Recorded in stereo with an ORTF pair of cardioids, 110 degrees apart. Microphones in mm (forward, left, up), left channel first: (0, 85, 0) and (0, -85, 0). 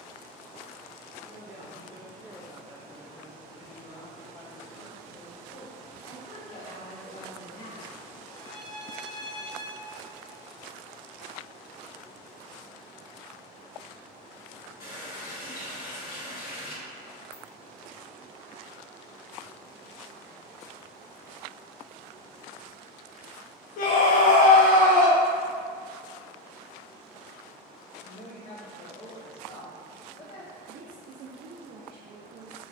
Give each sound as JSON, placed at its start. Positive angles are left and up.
{"t": 1.2, "sound": "a man speaking", "azimuth_deg": -60, "distance_m": 0.7}
{"t": 6.0, "sound": "a woman speaking", "azimuth_deg": 40, "distance_m": 1.7}
{"t": 8.3, "sound": "a violin", "azimuth_deg": 35, "distance_m": 1.8}
{"t": 14.8, "sound": "a running tap", "azimuth_deg": 65, "distance_m": 1.8}
{"t": 17.3, "sound": "a ringtone", "azimuth_deg": 50, "distance_m": 1.5}
{"t": 23.8, "sound": "a scream", "azimuth_deg": 50, "distance_m": 0.8}
{"t": 28.0, "sound": "a woman speaking", "azimuth_deg": 35, "distance_m": 1.4}
{"t": 30.7, "sound": "a woman speaking", "azimuth_deg": -55, "distance_m": 0.6}